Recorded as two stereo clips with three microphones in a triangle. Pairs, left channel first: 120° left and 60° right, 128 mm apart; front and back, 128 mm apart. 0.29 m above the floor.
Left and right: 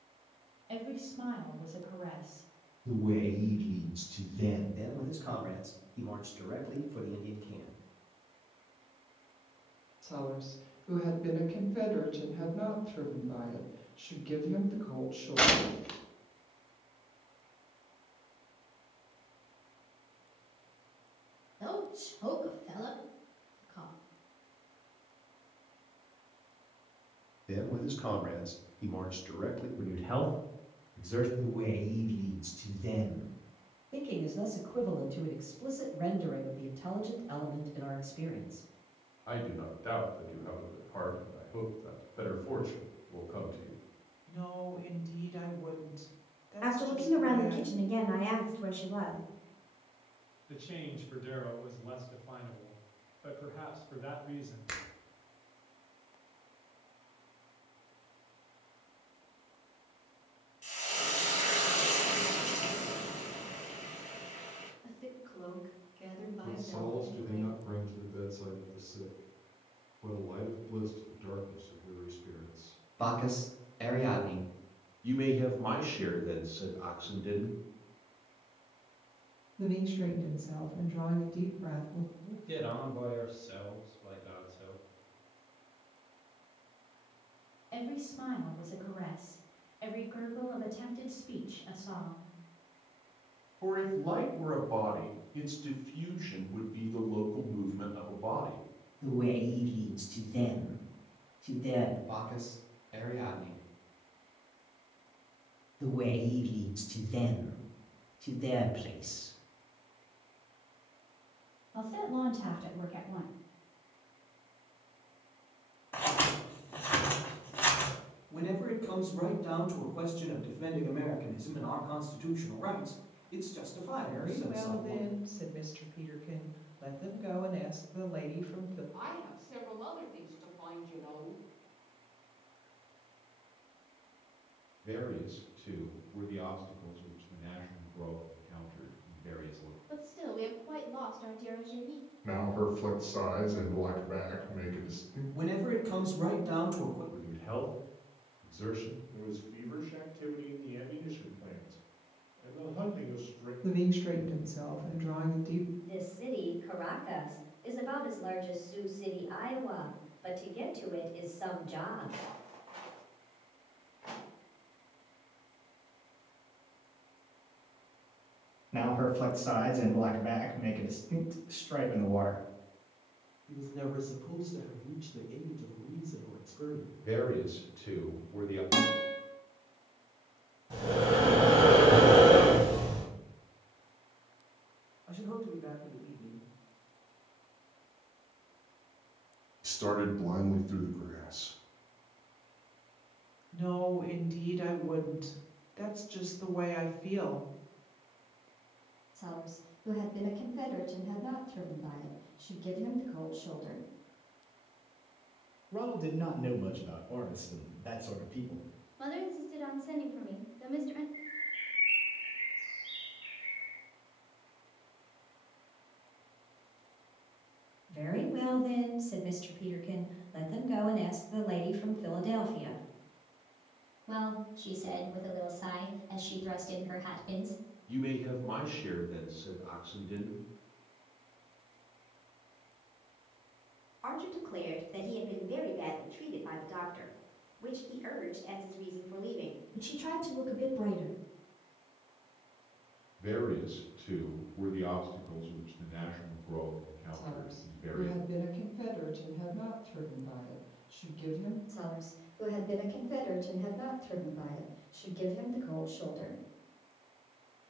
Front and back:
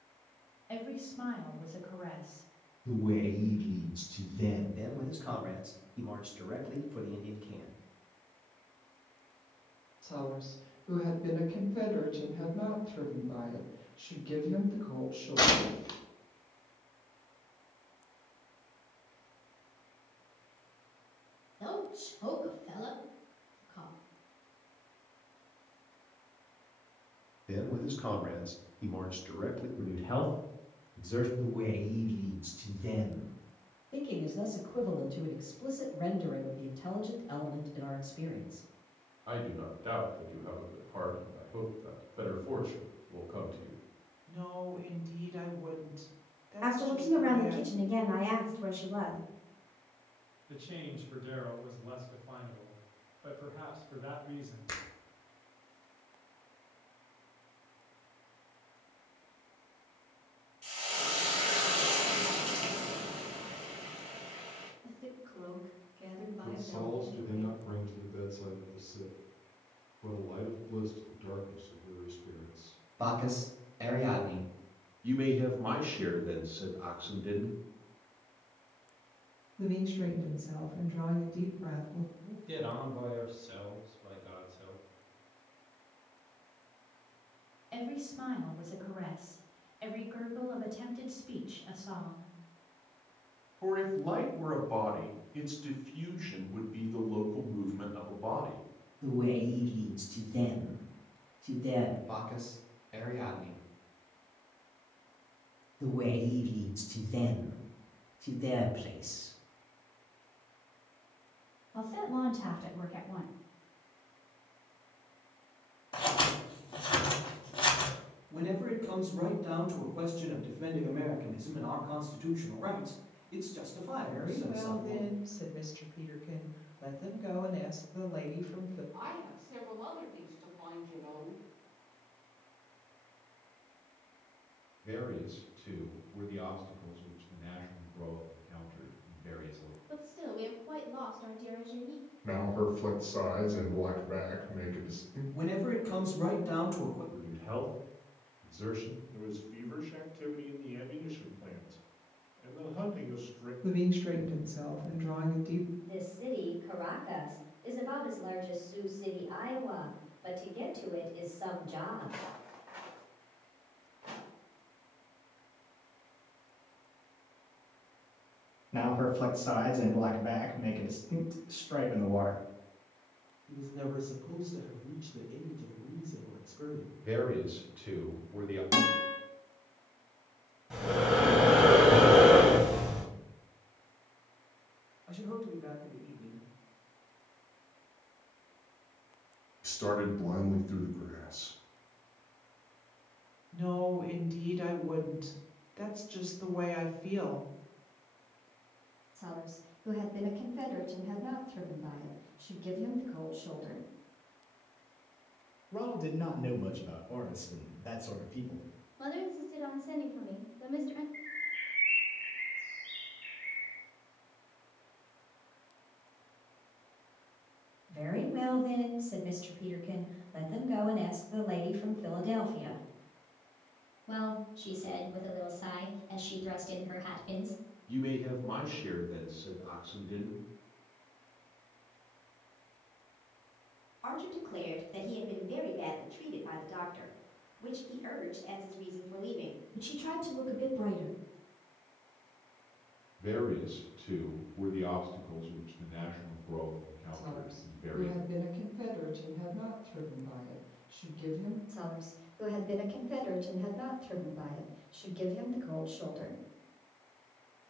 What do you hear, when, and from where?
0.7 s a woman speaking: 70° right, 1.6 m
2.9 s a man speaking: 35° right, 1.8 m
4.8 s a man speaking: 110° right, 1.2 m
10.0 s a woman speaking: 30° left, 1.2 m
15.4 s tearing paper: 40° left, 0.6 m
21.6 s a woman speaking: straight ahead, 1.5 m
27.5 s a man speaking: 55° left, 0.9 m
29.8 s a man speaking: 15° left, 1.5 m
31.4 s a man speaking: 115° right, 1.5 m
33.9 s a man speaking: straight ahead, 1.4 m
39.3 s a man speaking: 170° left, 1.5 m
44.3 s a woman speaking: 145° left, 1.0 m
46.6 s a woman speaking: 175° left, 0.9 m
50.5 s a man speaking: 160° right, 1.5 m
54.7 s a finger snap: 20° left, 0.8 m
60.6 s frying: 145° left, 1.2 m
64.8 s a woman speaking: 140° right, 1.7 m
66.4 s a man speaking: 5° left, 1.8 m
73.0 s a man speaking: 165° right, 1.4 m
75.0 s a man speaking: 115° right, 1.0 m
79.6 s a woman speaking: 45° right, 2 m
82.2 s a man speaking: 110° right, 1.9 m
87.7 s a woman speaking: 105° left, 1.5 m
93.6 s a man speaking: 95° right, 1.5 m
99.0 s a man speaking: 140° right, 1.4 m
102.1 s a man speaking: 85° right, 1.4 m
105.8 s a man speaking: 40° left, 1.0 m
111.7 s a woman speaking: 30° right, 1.6 m
115.9 s scissors: 50° left, 0.6 m
118.3 s a man speaking: 165° left, 1.7 m
124.0 s a woman speaking: 5° left, 0.9 m
128.9 s a woman speaking: 145° right, 2.0 m
134.8 s a man speaking: 15° right, 1.2 m
139.9 s a woman speaking: 150° right, 1.1 m
142.2 s a man speaking: 20° left, 1.5 m
145.3 s a man speaking: 45° right, 1.5 m
147.1 s a man speaking: 175° right, 0.9 m
149.1 s a man speaking: 85° right, 1.2 m
153.6 s a woman speaking: 115° right, 1.1 m
155.8 s a woman speaking: 145° right, 2 m
162.0 s footsteps: 75° right, 1.1 m; by 164.3 s 150° right, 2.0 m
168.7 s a man speaking: straight ahead, 1.4 m
173.5 s a woman speaking: 150° right, 1.2 m
177.0 s a man speaking: 125° left, 1.2 m
178.7 s a guitar: 120° right, 0.9 m
180.7 s breathing: 100° right, 1.7 m
185.1 s a man speaking: 90° right, 1.1 m
189.6 s a man speaking: 45° right, 1.0 m
193.5 s a woman speaking: 60° left, 0.9 m
199.2 s a woman speaking: 115° right, 1.6 m
205.7 s a man speaking: 15° right, 0.9 m
209.0 s a woman speaking: 35° left, 1.1 m
211.1 s a bird: 75° left, 0.9 m
217.9 s a woman speaking: 155° right, 1.3 m
224.1 s a woman speaking: straight ahead, 1.9 m
227.9 s a man speaking: 10° left, 1.8 m
234.0 s a woman speaking: 10° left, 1.8 m
239.7 s a woman speaking: 5° left, 1.6 m
243.2 s a man speaking: 10° left, 1.0 m
247.1 s a woman speaking: 145° left, 1.5 m
251.7 s a woman speaking: 110° left, 1.2 m